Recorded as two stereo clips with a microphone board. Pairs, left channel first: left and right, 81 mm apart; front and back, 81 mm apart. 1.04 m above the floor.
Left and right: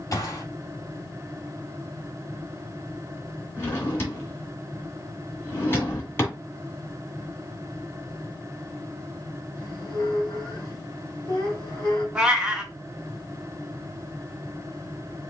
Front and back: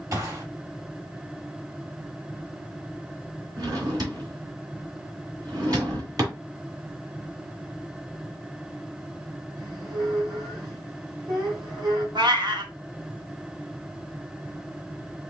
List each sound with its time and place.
0.1 s a gunshot: 140° left, 4 m
3.6 s a drawer: 150° left, 2.0 m
9.6 s a squeak: 140° left, 3 m
12.2 s a cat meowing: 170° right, 1.0 m